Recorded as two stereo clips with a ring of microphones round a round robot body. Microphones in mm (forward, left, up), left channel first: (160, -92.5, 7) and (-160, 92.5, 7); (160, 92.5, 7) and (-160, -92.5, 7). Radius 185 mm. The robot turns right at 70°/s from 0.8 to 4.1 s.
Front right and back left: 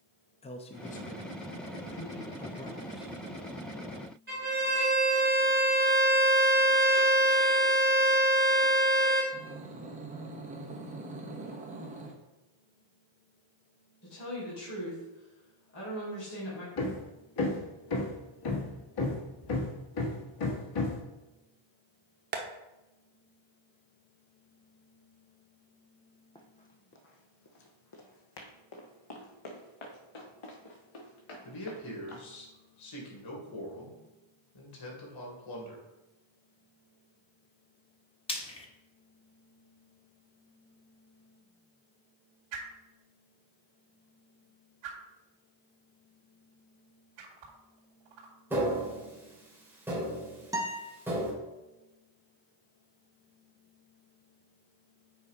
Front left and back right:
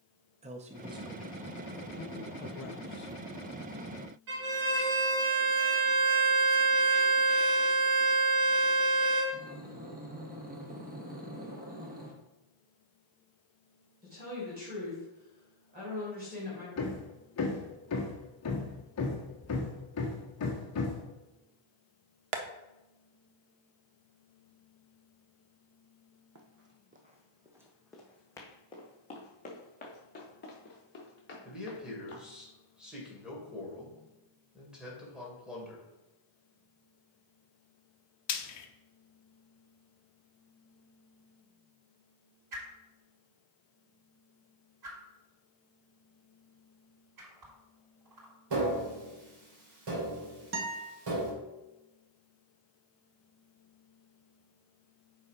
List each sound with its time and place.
0.4 s a man speaking: 90° right, 0.5 m; by 3.1 s 75° left, 0.5 m
4.3 s a violin: 145° right, 3.5 m
9.3 s breathing: 170° right, 1.1 m
14.0 s a woman speaking: 85° right, 3 m
16.8 s hammering: 15° right, 1.4 m
22.3 s tapping: 145° right, 0.9 m
26.4 s running footsteps: 105° right, 1.3 m; by 32.2 s 25° right, 4 m
31.4 s a man speaking: 60° right, 2.5 m
38.3 s frying: 40° left, 0.8 m
42.5 s a whoosh: 170° left, 2 m
48.5 s tapping: 125° right, 2.5 m
50.5 s a guitar: 135° right, 1.2 m